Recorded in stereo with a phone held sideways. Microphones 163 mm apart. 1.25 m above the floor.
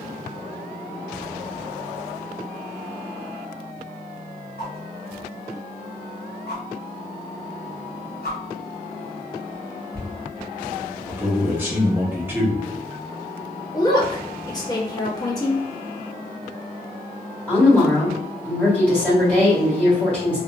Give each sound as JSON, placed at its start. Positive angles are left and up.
{"t": 4.6, "sound": "a whoosh", "side_deg": 70, "distance_m": 1.2}
{"t": 11.1, "sound": "a man speaking", "side_deg": -15, "distance_m": 1.2}
{"t": 13.7, "sound": "a woman speaking", "side_deg": 25, "distance_m": 1.1}
{"t": 17.5, "sound": "a woman speaking", "side_deg": 0, "distance_m": 1.5}